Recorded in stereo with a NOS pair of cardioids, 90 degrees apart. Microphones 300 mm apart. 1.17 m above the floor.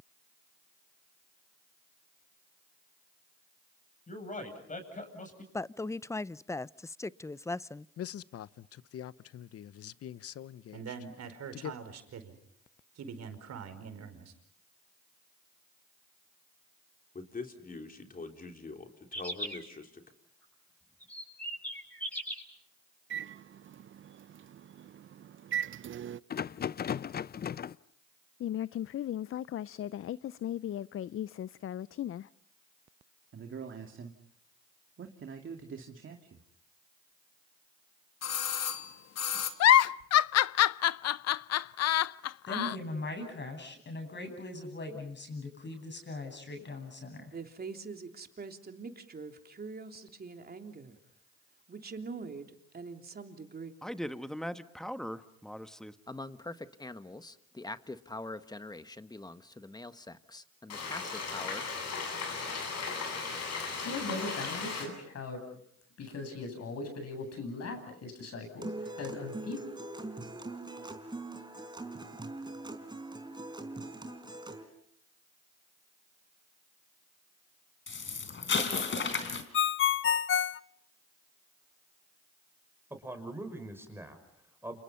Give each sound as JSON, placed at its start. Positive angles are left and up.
{"t": 4.1, "sound": "a man speaking", "azimuth_deg": 30, "distance_m": 9.0}
{"t": 5.5, "sound": "a woman speaking", "azimuth_deg": 10, "distance_m": 0.5}
{"t": 8.0, "sound": "a man speaking", "azimuth_deg": 60, "distance_m": 0.8}
{"t": 10.7, "sound": "a man speaking", "azimuth_deg": -65, "distance_m": 5.0}
{"t": 17.1, "sound": "a man speaking", "azimuth_deg": 30, "distance_m": 4.0}
{"t": 19.1, "sound": "a bird", "azimuth_deg": 5, "distance_m": 9.0}
{"t": 23.1, "sound": "a microwave", "azimuth_deg": -45, "distance_m": 0.6}
{"t": 26.3, "sound": "a rattle", "azimuth_deg": 35, "distance_m": 0.5}
{"t": 28.4, "sound": "a woman speaking", "azimuth_deg": 50, "distance_m": 0.5}
{"t": 33.3, "sound": "a man speaking", "azimuth_deg": -45, "distance_m": 2.5}
{"t": 38.2, "sound": "a doorbell", "azimuth_deg": 70, "distance_m": 2.5}
{"t": 39.6, "sound": "a giggle", "azimuth_deg": 65, "distance_m": 0.6}
{"t": 42.5, "sound": "a woman speaking", "azimuth_deg": 40, "distance_m": 10.0}
{"t": 47.3, "sound": "a woman speaking", "azimuth_deg": -35, "distance_m": 3.5}
{"t": 53.8, "sound": "a man speaking", "azimuth_deg": 0, "distance_m": 1.3}
{"t": 56.1, "sound": "a man speaking", "azimuth_deg": 15, "distance_m": 1.6}
{"t": 60.7, "sound": "frying", "azimuth_deg": 65, "distance_m": 8.5}
{"t": 63.9, "sound": "a man speaking", "azimuth_deg": 60, "distance_m": 9.5}
{"t": 68.6, "sound": "a guitar", "azimuth_deg": -15, "distance_m": 3.0}
{"t": 77.9, "sound": "an explosion", "azimuth_deg": 45, "distance_m": 4.0}
{"t": 79.5, "sound": "a ringtone", "azimuth_deg": 50, "distance_m": 0.7}
{"t": 82.9, "sound": "a man speaking", "azimuth_deg": -10, "distance_m": 6.0}